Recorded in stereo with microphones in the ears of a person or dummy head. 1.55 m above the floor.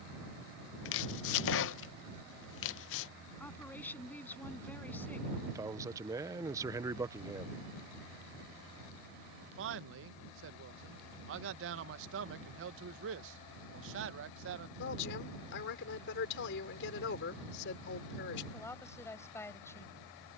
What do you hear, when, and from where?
0.8 s chopping: 70° left (ahead or behind)
3.4 s a woman speaking: 10° left (ahead or behind)
5.5 s a man speaking: 20° right (ahead or behind)
9.4 s a man speaking: 70° right (ahead or behind)
14.8 s a woman speaking: 65° left (ahead or behind)
18.5 s a woman speaking: 15° left (ahead or behind)